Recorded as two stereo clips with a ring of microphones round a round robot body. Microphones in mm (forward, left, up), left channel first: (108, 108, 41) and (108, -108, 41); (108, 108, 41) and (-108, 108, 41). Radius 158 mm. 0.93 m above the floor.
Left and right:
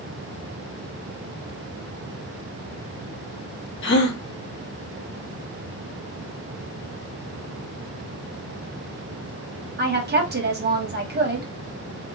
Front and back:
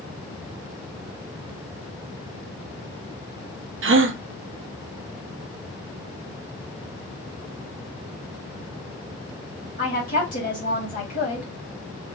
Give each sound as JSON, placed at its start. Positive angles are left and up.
{"t": 3.8, "sound": "a gasp", "azimuth_deg": 145, "distance_m": 0.7}
{"t": 9.8, "sound": "a woman speaking", "azimuth_deg": -55, "distance_m": 1.5}